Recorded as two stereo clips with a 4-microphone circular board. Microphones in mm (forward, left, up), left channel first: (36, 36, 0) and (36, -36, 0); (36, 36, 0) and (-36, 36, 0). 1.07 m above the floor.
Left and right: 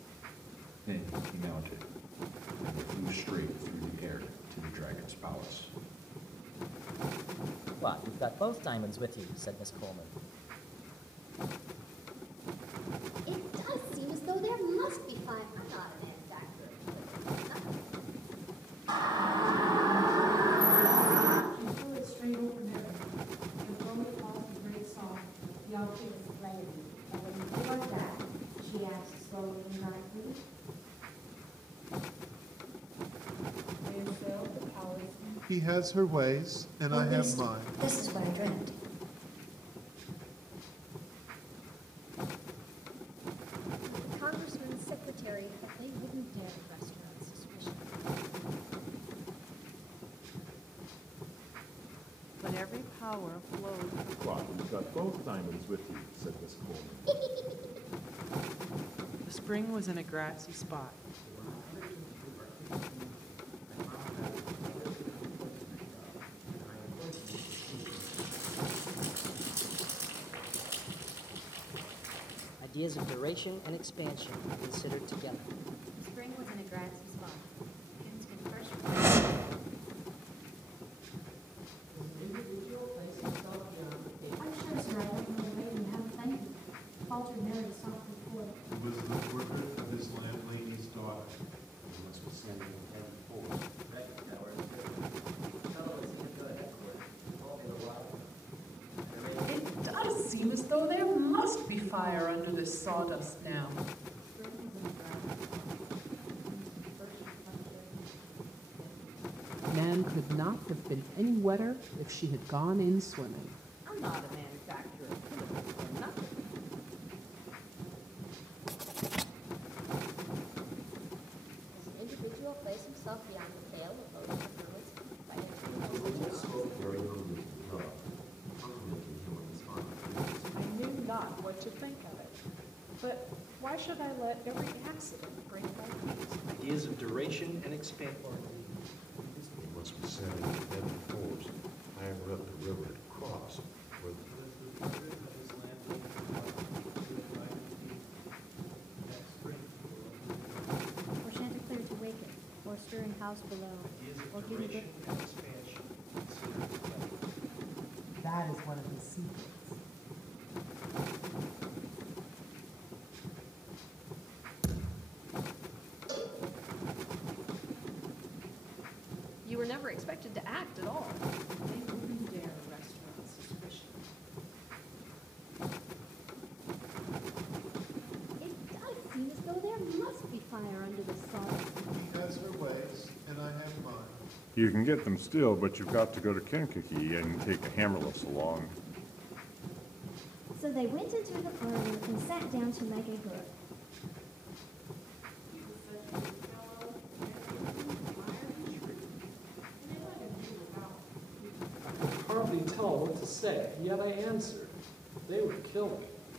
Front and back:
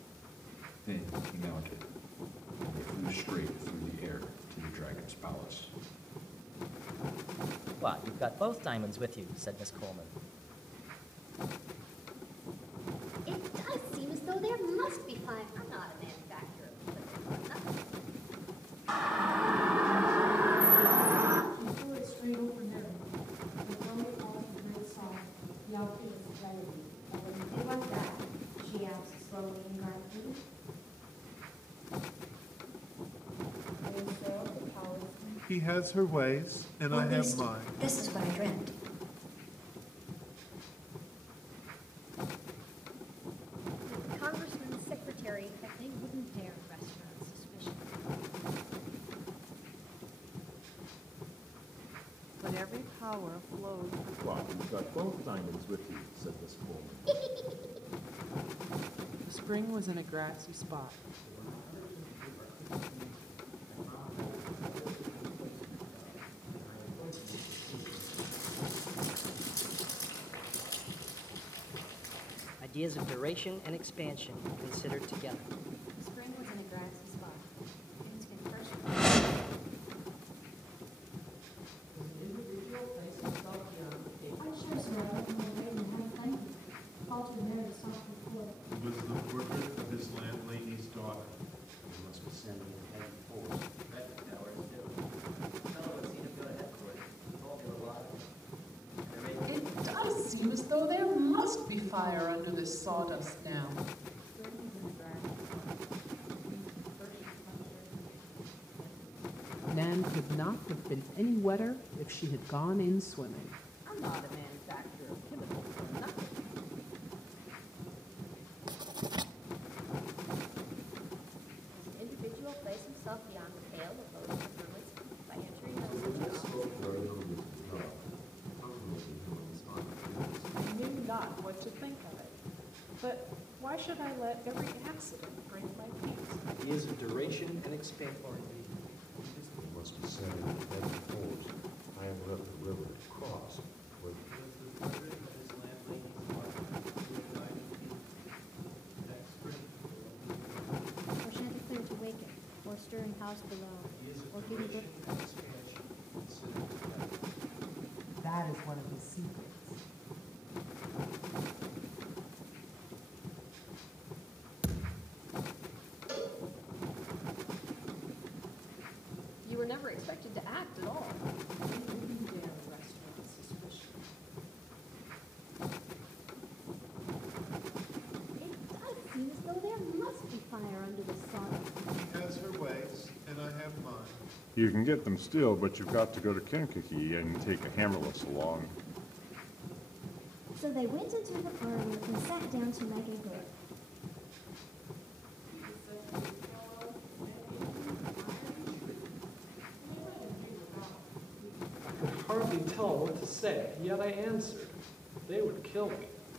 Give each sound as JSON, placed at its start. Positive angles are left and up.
{"t": 0.8, "sound": "a man speaking", "azimuth_deg": -45, "distance_m": 2.0}
{"t": 7.8, "sound": "a man speaking", "azimuth_deg": 100, "distance_m": 0.7}
{"t": 13.3, "sound": "a woman speaking", "azimuth_deg": -100, "distance_m": 3.0}
{"t": 15.6, "sound": "a woman speaking", "azimuth_deg": -70, "distance_m": 4.5}
{"t": 18.9, "sound": "a siren", "azimuth_deg": -90, "distance_m": 4.0}
{"t": 21.5, "sound": "a woman speaking", "azimuth_deg": -15, "distance_m": 9.5}
{"t": 25.9, "sound": "a woman speaking", "azimuth_deg": 15, "distance_m": 2.5}
{"t": 27.5, "sound": "a woman speaking", "azimuth_deg": -65, "distance_m": 8.0}
{"t": 33.9, "sound": "a woman speaking", "azimuth_deg": -30, "distance_m": 4.5}
{"t": 35.5, "sound": "a man speaking", "azimuth_deg": -55, "distance_m": 0.8}
{"t": 36.9, "sound": "a woman speaking", "azimuth_deg": -90, "distance_m": 4.5}
{"t": 43.9, "sound": "a woman speaking", "azimuth_deg": -110, "distance_m": 1.7}
{"t": 45.8, "sound": "a woman speaking", "azimuth_deg": -70, "distance_m": 1.5}
{"t": 52.4, "sound": "a woman speaking", "azimuth_deg": 145, "distance_m": 0.6}
{"t": 54.2, "sound": "a man speaking", "azimuth_deg": -145, "distance_m": 1.0}
{"t": 57.1, "sound": "a giggle", "azimuth_deg": -95, "distance_m": 1.5}
{"t": 59.3, "sound": "a woman speaking", "azimuth_deg": 175, "distance_m": 0.9}
{"t": 61.3, "sound": "a man speaking", "azimuth_deg": 20, "distance_m": 3.5}
{"t": 67.1, "sound": "frying", "azimuth_deg": -35, "distance_m": 7.0}
{"t": 72.6, "sound": "a man speaking", "azimuth_deg": 75, "distance_m": 0.6}
{"t": 76.0, "sound": "a woman speaking", "azimuth_deg": -20, "distance_m": 3.5}
{"t": 78.9, "sound": "a whoosh", "azimuth_deg": -75, "distance_m": 1.0}
{"t": 81.9, "sound": "a woman speaking", "azimuth_deg": -45, "distance_m": 6.0}
{"t": 84.4, "sound": "a woman speaking", "azimuth_deg": 5, "distance_m": 8.5}
{"t": 88.7, "sound": "a man speaking", "azimuth_deg": -95, "distance_m": 7.0}
{"t": 91.9, "sound": "a man speaking", "azimuth_deg": -100, "distance_m": 3.0}
{"t": 93.9, "sound": "a man speaking", "azimuth_deg": -60, "distance_m": 8.0}
{"t": 99.5, "sound": "a woman speaking", "azimuth_deg": -140, "distance_m": 3.5}
{"t": 104.2, "sound": "a woman speaking", "azimuth_deg": -55, "distance_m": 4.0}
{"t": 109.7, "sound": "a woman speaking", "azimuth_deg": -50, "distance_m": 0.6}
{"t": 113.8, "sound": "a woman speaking", "azimuth_deg": -20, "distance_m": 1.3}
{"t": 118.7, "sound": "writing", "azimuth_deg": 180, "distance_m": 0.6}
{"t": 121.7, "sound": "a woman speaking", "azimuth_deg": -120, "distance_m": 2.5}
{"t": 125.8, "sound": "a man speaking", "azimuth_deg": -5, "distance_m": 7.0}
{"t": 130.6, "sound": "a woman speaking", "azimuth_deg": -125, "distance_m": 2.5}
{"t": 136.5, "sound": "a man speaking", "azimuth_deg": -10, "distance_m": 2.0}
{"t": 138.2, "sound": "a man speaking", "azimuth_deg": -70, "distance_m": 3.5}
{"t": 139.6, "sound": "a man speaking", "azimuth_deg": -5, "distance_m": 3.0}
{"t": 144.3, "sound": "a man speaking", "azimuth_deg": -45, "distance_m": 8.0}
{"t": 151.2, "sound": "a woman speaking", "azimuth_deg": -40, "distance_m": 1.1}
{"t": 153.8, "sound": "a man speaking", "azimuth_deg": -20, "distance_m": 5.5}
{"t": 158.2, "sound": "a woman speaking", "azimuth_deg": 40, "distance_m": 1.3}
{"t": 164.6, "sound": "a thud", "azimuth_deg": -110, "distance_m": 2.5}
{"t": 166.1, "sound": "a cowbell", "azimuth_deg": -105, "distance_m": 6.0}
{"t": 169.4, "sound": "a woman speaking", "azimuth_deg": 0, "distance_m": 1.5}
{"t": 171.7, "sound": "a woman speaking", "azimuth_deg": -5, "distance_m": 2.5}
{"t": 178.4, "sound": "a woman speaking", "azimuth_deg": -130, "distance_m": 1.0}
{"t": 181.9, "sound": "a man speaking", "azimuth_deg": -80, "distance_m": 5.0}
{"t": 184.6, "sound": "a man speaking", "azimuth_deg": 40, "distance_m": 0.5}
{"t": 190.6, "sound": "a woman speaking", "azimuth_deg": -140, "distance_m": 1.5}
{"t": 195.5, "sound": "a woman speaking", "azimuth_deg": -25, "distance_m": 8.0}
{"t": 201.8, "sound": "a man speaking", "azimuth_deg": -105, "distance_m": 2.0}